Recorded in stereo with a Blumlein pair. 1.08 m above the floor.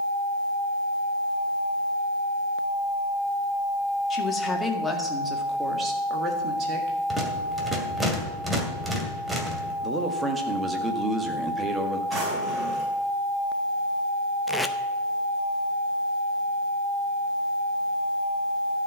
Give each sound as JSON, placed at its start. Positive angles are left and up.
{"t": 4.1, "sound": "a woman speaking", "azimuth_deg": 20, "distance_m": 1.9}
{"t": 7.1, "sound": "a rattle", "azimuth_deg": -10, "distance_m": 2.0}
{"t": 9.8, "sound": "a man speaking", "azimuth_deg": -15, "distance_m": 1.7}
{"t": 12.1, "sound": "a drawer", "azimuth_deg": -10, "distance_m": 5.5}
{"t": 14.5, "sound": "tape being pulled", "azimuth_deg": 0, "distance_m": 0.7}